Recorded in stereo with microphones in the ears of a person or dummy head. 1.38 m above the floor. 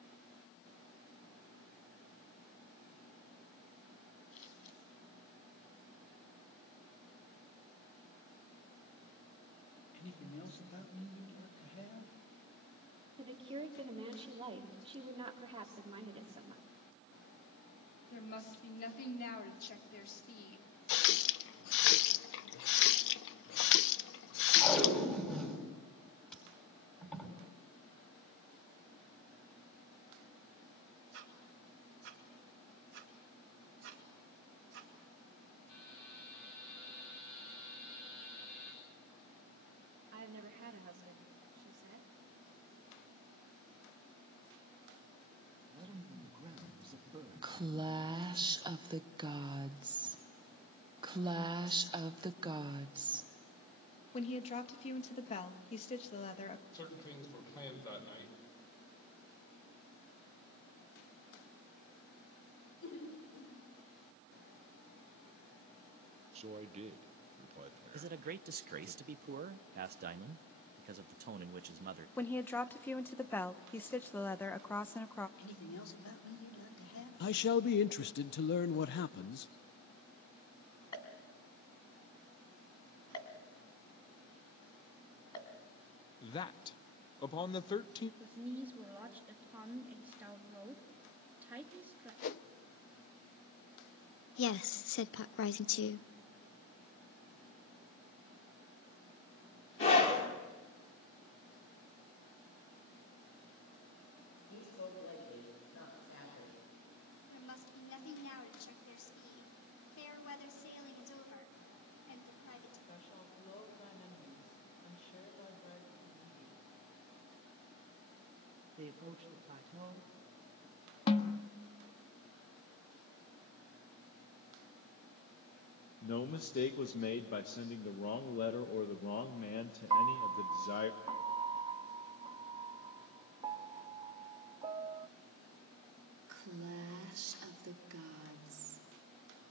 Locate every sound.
4.3 s scissors: 50° left (ahead or behind), 7 m
9.9 s a man speaking: 30° left (ahead or behind), 3.5 m
13.2 s a woman speaking: 35° right (ahead or behind), 3.5 m
18.1 s a woman speaking: 60° left (ahead or behind), 3 m
20.9 s a running tap: 60° left (ahead or behind), 0.6 m
24.6 s tape being pulled: centre (ahead or behind), 5.5 m
31.1 s ticking: 75° right (ahead or behind), 3.5 m
35.7 s a buzzer: 75° left (ahead or behind), 9.5 m
40.1 s a woman speaking: 60° right (ahead or behind), 2.5 m
45.7 s a man speaking: 30° right (ahead or behind), 2.5 m
47.4 s a woman speaking: 25° right (ahead or behind), 0.9 m
54.1 s a woman speaking: 40° left (ahead or behind), 1.6 m
56.7 s a man speaking: 30° left (ahead or behind), 5.5 m
62.6 s laughter: 70° left (ahead or behind), 4.5 m
66.3 s a man speaking: 30° right (ahead or behind), 1.0 m
67.9 s a man speaking: 55° right (ahead or behind), 0.7 m
72.2 s a woman speaking: 5° left (ahead or behind), 1.0 m
75.4 s a man speaking: 80° left, 3 m
77.2 s a man speaking: 50° left (ahead or behind), 0.5 m
80.9 s a pop: 20° left (ahead or behind), 2.5 m
86.2 s a man speaking: 30° left (ahead or behind), 0.6 m
88.2 s a woman speaking: 5° right (ahead or behind), 3 m
92.2 s a whoosh: 50° left (ahead or behind), 0.8 m
94.4 s a woman speaking: 65° left (ahead or behind), 0.6 m
99.8 s a scream: 45° left (ahead or behind), 5 m
104.5 s a woman speaking: 80° left, 5.5 m
107.3 s a woman speaking: 85° left, 3.5 m
112.9 s a woman speaking: 35° left (ahead or behind), 5.5 m
118.8 s a man speaking: 30° right (ahead or behind), 1.7 m
121.1 s a snare drum: 35° left (ahead or behind), 1.4 m
126.0 s a man speaking: 45° left (ahead or behind), 1.1 m
129.9 s a piano: 30° right (ahead or behind), 0.6 m
136.3 s a woman speaking: 85° right, 2.5 m